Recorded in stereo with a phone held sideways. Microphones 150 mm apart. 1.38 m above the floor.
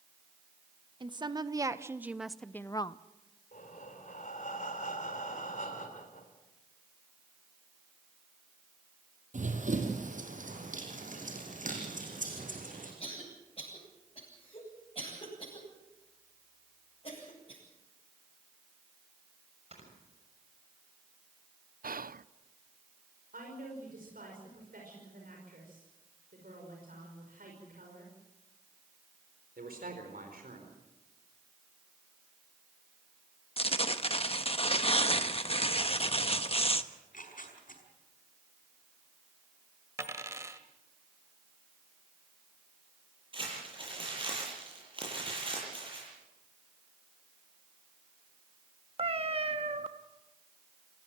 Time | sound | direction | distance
1.0 | a woman speaking | 30° right (ahead or behind) | 1.3 m
3.5 | breathing | 60° left (ahead or behind) | 3.5 m
9.3 | running footsteps | 60° right (ahead or behind) | 3 m
13.0 | a cough | 40° left (ahead or behind) | 9 m
19.7 | snoring | 45° right (ahead or behind) | 6 m
21.8 | whispering | 75° right (ahead or behind) | 0.6 m
23.3 | a woman speaking | 75° right (ahead or behind) | 5.5 m
29.6 | a man speaking | 80° right | 4 m
33.6 | tearing paper | 40° left (ahead or behind) | 0.9 m
36.9 | tearing paper | 70° left (ahead or behind) | 5 m
40.0 | a dropped coin | 20° right (ahead or behind) | 1.4 m
43.3 | crumpling | 35° right (ahead or behind) | 8 m
49.0 | a cat meowing | 40° right (ahead or behind) | 1.0 m